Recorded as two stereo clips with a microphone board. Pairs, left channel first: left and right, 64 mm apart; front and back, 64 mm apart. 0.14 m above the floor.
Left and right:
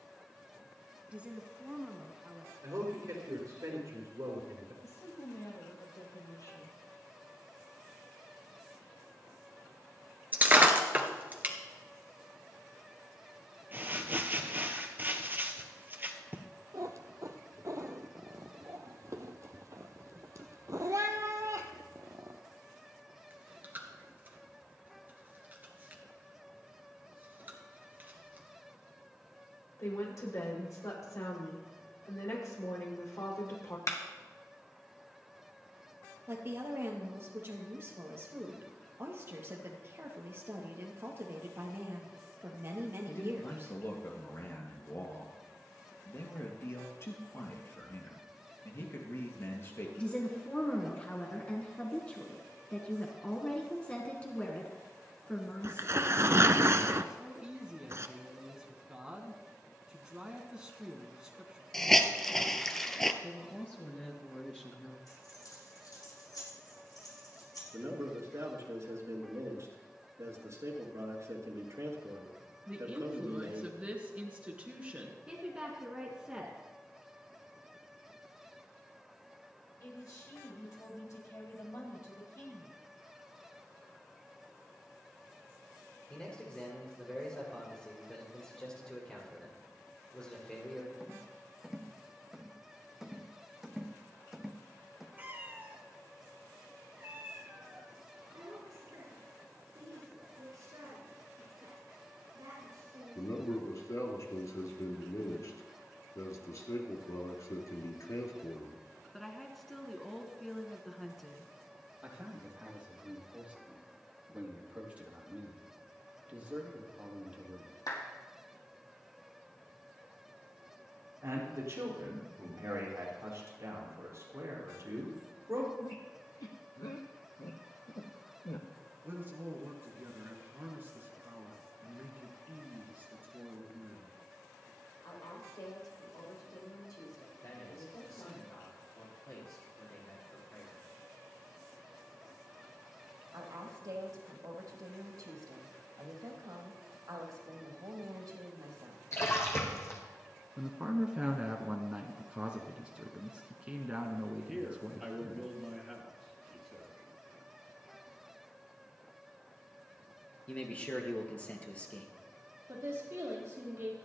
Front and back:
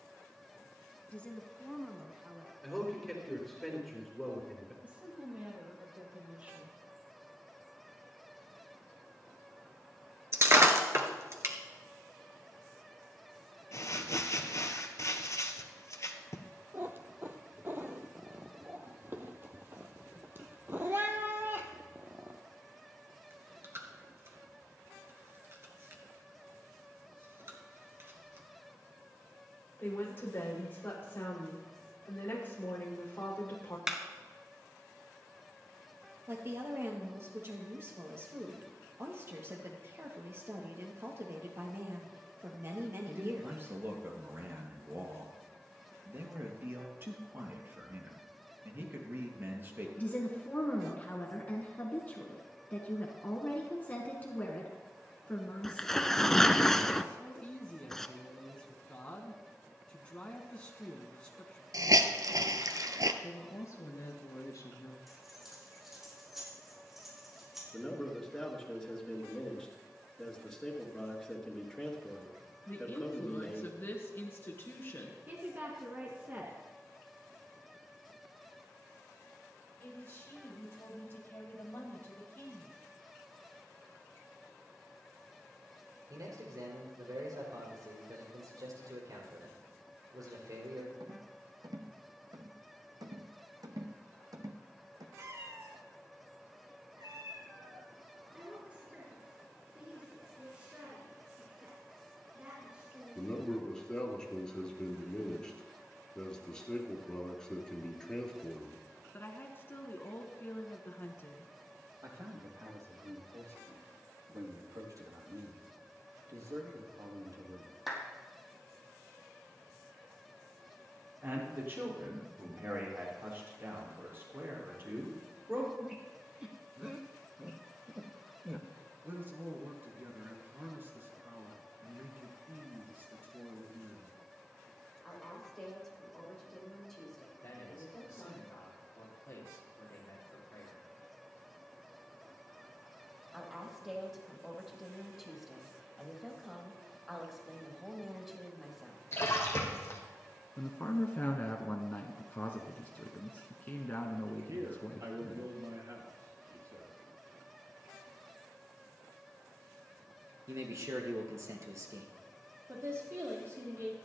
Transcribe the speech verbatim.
It is in the former I hope you kept your expenditures well within bounds. The simple matter of definition. They went to bed and slept soundly, and the next morning the father departed. Like the other animals which are useful as food, oysters have been carefully studied and cultivated by man for many, many he years. He didn't like the look of Moran and Wall. They were a deal too quiet for him, and he could read men's faces. It is in the former mode, however, and habitually, that you have already consented to wear it for my sake. How easy everything is with God to dry up the stream of Scripture. There was also a natural relationship. The number of establishments has been diminished as the staple products that can be transported. The influence of this institution. Give me back the right set. It is she who told me to carry the money to the king. He next examines the various hypotheses that have been suggested to account for them. Was it a failure? The number of establishments has been diminished as the staple products that can be transported. But I had still the old feeling of the hunted. I found the palace of green porcelain when you approached it about me, deserted and fallen into ruin. And the children, whom Harry had hushed down for a square or two, broke. Let us all work together and harness this power and make it ease the toil of men. I'll ask Dale to come over to dinner on Tuesday. That is, the synagogue or place where they met for prayer. I'll ask Dale to come over to dinner on Tuesday, and if he'll come, I'll explain the whole matter to him myself. When the farmer found out one night the cause of the disturbance, he came down and awakened Here, his wife. I will build my house, he said. You may be sure he will consent to escape. But this feeling soon gave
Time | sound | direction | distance
1.1 | a woman speaking | 40° right | 1.2 m
2.6 | a man speaking | 90° right | 3.5 m
4.8 | a woman speaking | 115° left | 3.5 m
10.3 | breaking glass | 145° right | 1.6 m
13.7 | crumpling | 35° right | 1.3 m
16.7 | a cat meowing | 125° right | 1.1 m
23.3 | chewing | 145° right | 2.0 m
29.8 | a woman speaking | 60° left | 6.5 m
33.9 | a clap | 100° left | 1.9 m
36.3 | a woman speaking | 135° right | 3 m
43.1 | a man speaking | 130° left | 3 m
50.0 | a woman speaking | 35° left | 1.5 m
55.6 | tearing paper | 80° right | 0.7 m
57.1 | a man speaking | 35° right | 1.5 m
61.7 | a hiss | 175° left | 1.0 m
63.2 | a woman speaking | 25° left | 2.5 m
65.1 | keys jangling | 95° left | 6 m
67.7 | a man speaking | 85° right | 2.5 m
72.7 | a woman speaking | 30° right | 1.8 m
75.3 | a woman speaking | 155° right | 1.7 m
79.8 | a man speaking | 60° left | 6.5 m
86.1 | a man speaking | 165° left | 6 m
91.0 | a rattle | 175° right | 1.3 m
95.2 | a cat meowing | 150° right | 1.9 m
98.3 | a woman speaking | 110° right | 6.5 m
103.2 | a man speaking | 75° left | 3 m
109.1 | a woman speaking | 5° left | 1.5 m
112.0 | a man speaking | 160° right | 3.5 m
117.9 | a clap | 95° left | 4.5 m
121.2 | a man speaking | 130° right | 4 m
125.8 | a squeak | 100° left | 1.5 m
129.0 | a man speaking | 135° right | 2 m
135.0 | a woman speaking | 85° left | 7 m
137.4 | a man speaking | 50° left | 4.5 m
143.3 | a woman speaking | 95° right | 4 m
149.1 | a splash | 45° left | 3 m
150.6 | a man speaking | 35° right | 1.2 m
154.5 | a man speaking | straight behind | 3 m
160.5 | a man speaking | 155° left | 2.5 m
162.7 | a woman speaking | 135° right | 5 m